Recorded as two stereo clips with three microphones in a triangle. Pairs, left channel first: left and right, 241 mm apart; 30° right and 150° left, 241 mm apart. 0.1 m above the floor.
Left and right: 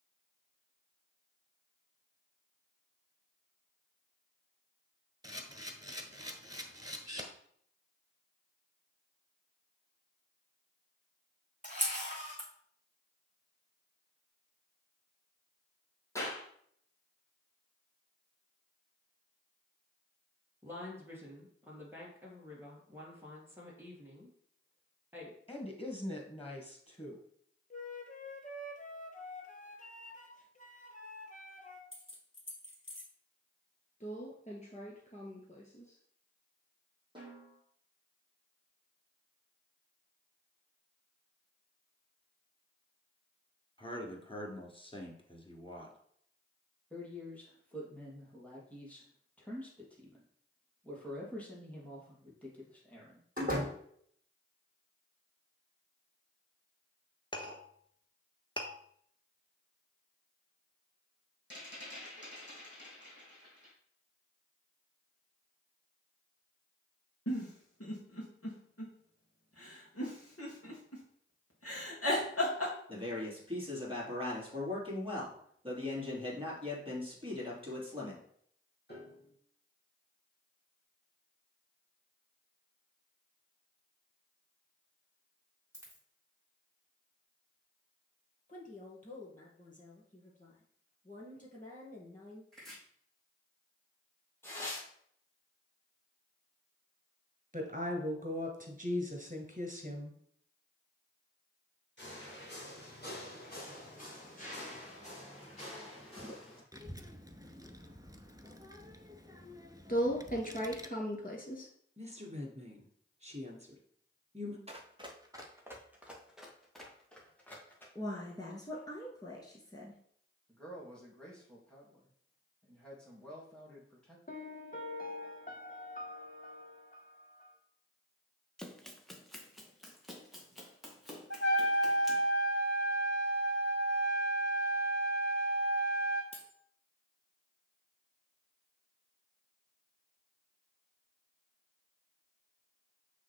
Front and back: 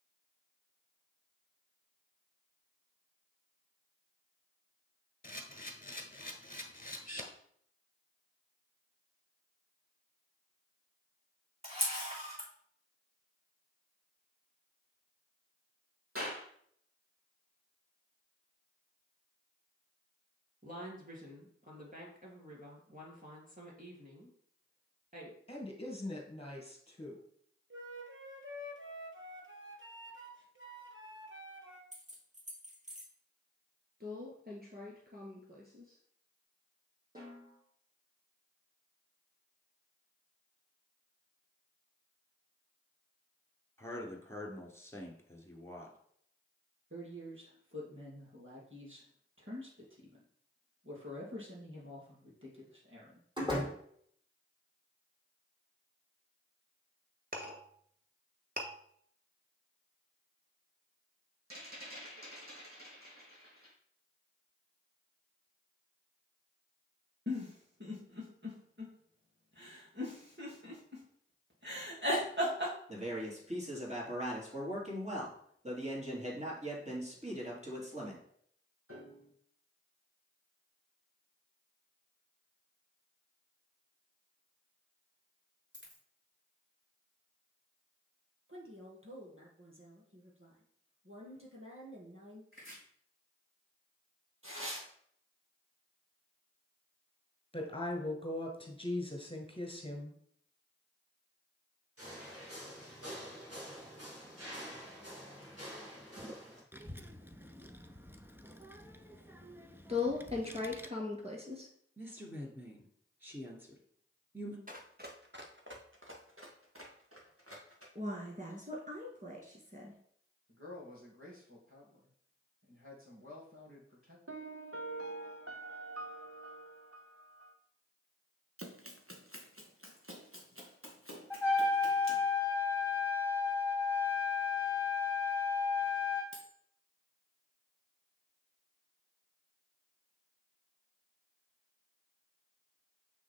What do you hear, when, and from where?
5.2 s a camera shutter: 25° right, 1.1 m
11.6 s a camera shutter: 145° right, 2.5 m
16.1 s a clap: 165° left, 3.5 m
20.6 s a woman speaking: 165° right, 2 m
25.5 s a woman speaking: 30° left, 2 m
27.7 s a flute: 140° left, 1.2 m
31.9 s keys jangling: 100° left, 1.9 m
34.0 s a woman speaking: 130° left, 1.4 m
37.1 s a snare drum: 160° right, 3 m
43.8 s a man speaking: 40° left, 1.4 m
46.9 s a man speaking: 175° left, 3 m
53.4 s a door slam: 140° right, 3 m
57.3 s a clink: 145° left, 0.9 m
61.5 s a rattle: 130° left, 4 m
67.3 s a giggle: 110° left, 3.5 m
72.9 s a man speaking: 155° right, 3 m
78.9 s a piano: 135° left, 3 m
85.7 s a dropped coin: 170° right, 4 m
88.5 s a woman speaking: 140° left, 2.5 m
92.5 s chopping: straight behind, 4.5 m
94.4 s tearing paper: 170° left, 2 m
97.5 s a woman speaking: 80° right, 1.3 m
102.0 s footsteps: 130° left, 4.5 m; by 106.6 s 160° left, 6 m
106.7 s a child speaking: 140° right, 0.7 m
109.9 s a woman speaking: 105° left, 1.3 m
112.0 s a woman speaking: 135° right, 1.6 m
114.7 s running footsteps: 155° right, 1.6 m; by 117.8 s 170° left, 3 m
118.0 s a woman speaking: 150° left, 1.2 m
120.5 s a man speaking: 175° left, 3.5 m
124.3 s a piano: 140° left, 0.8 m
128.6 s running footsteps: 175° left, 0.9 m; by 132.2 s straight behind, 4 m
131.3 s a trumpet: 130° right, 3.5 m
136.3 s cutlery clinking: 150° left, 1.5 m